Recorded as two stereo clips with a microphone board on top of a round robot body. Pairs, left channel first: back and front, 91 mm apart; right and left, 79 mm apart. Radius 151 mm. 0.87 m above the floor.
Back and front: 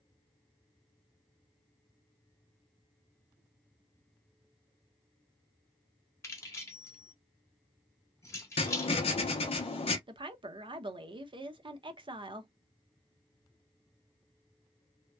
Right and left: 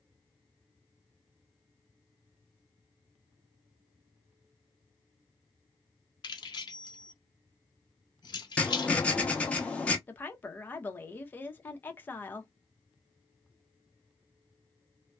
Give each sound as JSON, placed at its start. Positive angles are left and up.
{"t": 6.2, "sound": "keys jangling", "azimuth_deg": -120, "distance_m": 1.0}
{"t": 8.6, "sound": "writing", "azimuth_deg": -165, "distance_m": 0.6}
{"t": 10.1, "sound": "a woman speaking", "azimuth_deg": -25, "distance_m": 0.8}